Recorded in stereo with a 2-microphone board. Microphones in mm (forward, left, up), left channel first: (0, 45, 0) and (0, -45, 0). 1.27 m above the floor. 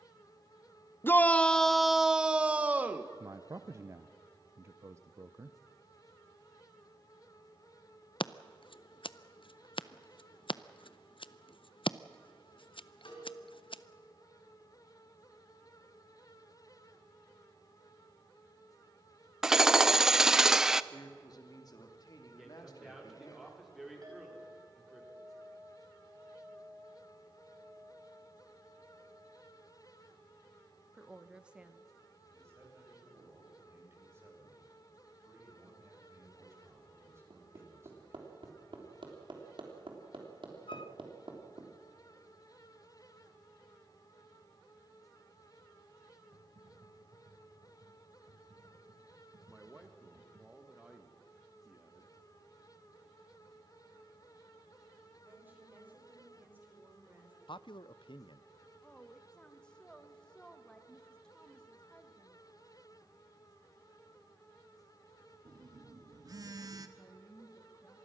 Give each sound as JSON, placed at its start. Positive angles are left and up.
{"t": 1.0, "sound": "a shout", "side_deg": 25, "distance_m": 0.7}
{"t": 3.2, "sound": "a man speaking", "side_deg": -30, "distance_m": 0.7}
{"t": 8.2, "sound": "scissors", "side_deg": 75, "distance_m": 0.5}
{"t": 13.1, "sound": "a cowbell", "side_deg": 70, "distance_m": 5.5}
{"t": 19.4, "sound": "hammering", "side_deg": -5, "distance_m": 0.5}
{"t": 20.9, "sound": "a man speaking", "side_deg": 50, "distance_m": 2.5}
{"t": 22.4, "sound": "a man speaking", "side_deg": -5, "distance_m": 4.5}
{"t": 24.0, "sound": "a clink", "side_deg": -45, "distance_m": 7.0}
{"t": 30.9, "sound": "a woman speaking", "side_deg": -15, "distance_m": 1.3}
{"t": 32.3, "sound": "a man speaking", "side_deg": -30, "distance_m": 7.0}
{"t": 37.3, "sound": "hammering", "side_deg": -70, "distance_m": 3.5}
{"t": 40.7, "sound": "a flute", "side_deg": 75, "distance_m": 0.5}
{"t": 46.3, "sound": "typing on a keyboard", "side_deg": -60, "distance_m": 2.5}
{"t": 49.5, "sound": "a man speaking", "side_deg": -10, "distance_m": 1.4}
{"t": 55.2, "sound": "a woman speaking", "side_deg": -20, "distance_m": 5.5}
{"t": 57.5, "sound": "a man speaking", "side_deg": 65, "distance_m": 0.6}
{"t": 58.8, "sound": "a woman speaking", "side_deg": 10, "distance_m": 1.5}
{"t": 65.5, "sound": "a phone buzzing", "side_deg": -45, "distance_m": 1.2}
{"t": 67.0, "sound": "a woman speaking", "side_deg": 25, "distance_m": 2.5}